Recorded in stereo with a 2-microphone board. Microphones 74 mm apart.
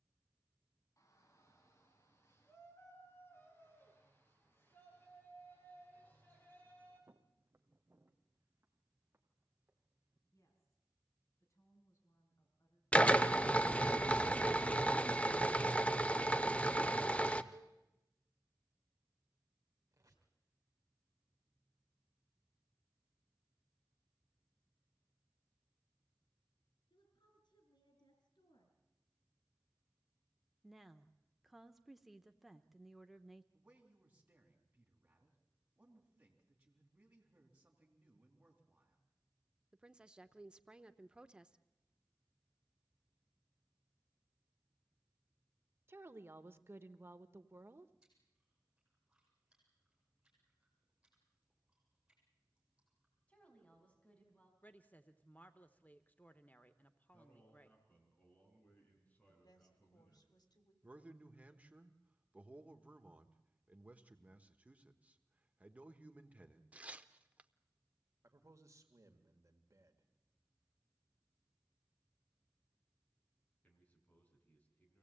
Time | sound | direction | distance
1.0 | a shout | 45° left (ahead or behind) | 3.5 m
7.1 | footsteps | 35° right (ahead or behind) | 0.8 m
10.3 | a woman speaking | 40° left (ahead or behind) | 5 m
12.9 | a drill | 15° left (ahead or behind) | 0.7 m
17.5 | a cowbell | 70° right (ahead or behind) | 1.6 m
19.9 | a squeak | 45° right (ahead or behind) | 2.5 m
26.9 | a woman speaking | 75° left (ahead or behind) | 4.5 m
30.6 | a woman speaking | 5° right (ahead or behind) | 0.7 m
33.5 | a man speaking | 20° right (ahead or behind) | 4 m
39.7 | a woman speaking | 15° right (ahead or behind) | 0.8 m
45.9 | a woman speaking | 30° right (ahead or behind) | 1.0 m
48.0 | chewing | 10° right (ahead or behind) | 7.5 m
53.3 | a woman speaking | 15° left (ahead or behind) | 4.5 m
54.6 | a woman speaking | 20° left (ahead or behind) | 0.8 m
57.1 | a man speaking | 20° left (ahead or behind) | 6 m
59.3 | a woman speaking | 65° left (ahead or behind) | 3 m
60.8 | a man speaking | 20° right (ahead or behind) | 1.3 m
66.7 | tearing paper | 20° right (ahead or behind) | 0.6 m
68.2 | a man speaking | 40° right (ahead or behind) | 1.9 m
73.6 | a man speaking | 20° left (ahead or behind) | 4.5 m